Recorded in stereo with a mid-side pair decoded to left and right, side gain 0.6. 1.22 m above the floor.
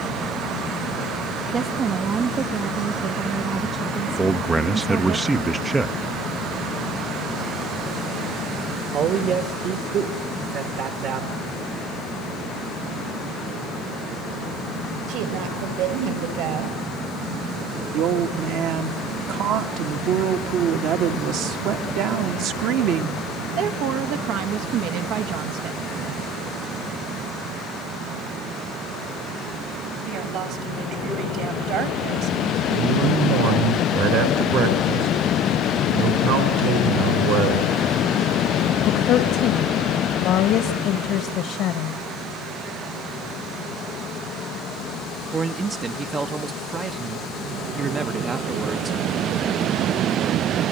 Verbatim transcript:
Old Grannis had received his check. Oh yes, he could set that down. She had not forbidden him to go. The old man, caught in the whirlpool of Evan, was swept down and screaming. Therefore, the crime was committed by Johnston. We are lost in the dreary damp darkness. Even in the morning, right after breakfast, no commentating on the weather. Book thirteen. Marius enters the shadow. For an instant, he felt almost frightened. He remembered it afterwards.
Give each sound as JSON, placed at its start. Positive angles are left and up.
{"t": 1.5, "sound": "a woman speaking", "azimuth_deg": -45, "distance_m": 0.8}
{"t": 4.2, "sound": "a man speaking", "azimuth_deg": -20, "distance_m": 0.6}
{"t": 8.9, "sound": "a man speaking", "azimuth_deg": -65, "distance_m": 2.0}
{"t": 15.1, "sound": "a woman speaking", "azimuth_deg": -70, "distance_m": 5.5}
{"t": 17.9, "sound": "a woman speaking", "azimuth_deg": -65, "distance_m": 1.9}
{"t": 23.6, "sound": "a woman speaking", "azimuth_deg": -70, "distance_m": 1.2}
{"t": 30.1, "sound": "a woman speaking", "azimuth_deg": -65, "distance_m": 3.0}
{"t": 32.7, "sound": "a man speaking", "azimuth_deg": -70, "distance_m": 4.5}
{"t": 38.9, "sound": "a woman speaking", "azimuth_deg": 65, "distance_m": 1.7}
{"t": 45.3, "sound": "a man speaking", "azimuth_deg": -30, "distance_m": 0.8}